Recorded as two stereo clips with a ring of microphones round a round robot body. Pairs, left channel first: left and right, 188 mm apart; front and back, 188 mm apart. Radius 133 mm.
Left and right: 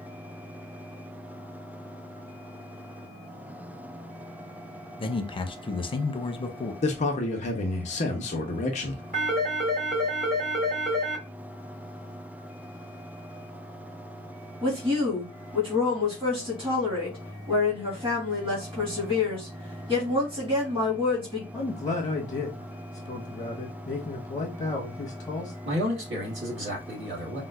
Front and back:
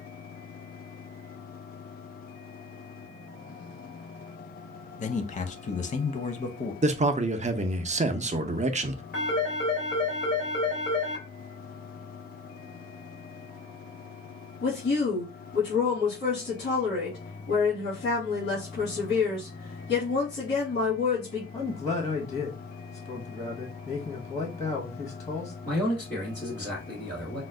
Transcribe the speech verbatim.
Then he passed through the same doors before. This property of having a sense or direction. With you, which Rome was first to tolerate, wherein her family less perseveres, yet once again my words be- I'm glad I did, scolded the rabbit, making a polite bow with his tall... My own experience is exactly the other way.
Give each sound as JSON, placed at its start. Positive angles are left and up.
{"t": 5.0, "sound": "a man speaking", "azimuth_deg": 35, "distance_m": 0.6}
{"t": 6.8, "sound": "a man speaking", "azimuth_deg": 135, "distance_m": 0.5}
{"t": 9.1, "sound": "a phone ringing", "azimuth_deg": -60, "distance_m": 2.5}
{"t": 14.6, "sound": "a woman speaking", "azimuth_deg": -30, "distance_m": 1.6}
{"t": 21.5, "sound": "a man speaking", "azimuth_deg": 45, "distance_m": 0.9}
{"t": 25.6, "sound": "a man speaking", "azimuth_deg": -80, "distance_m": 1.8}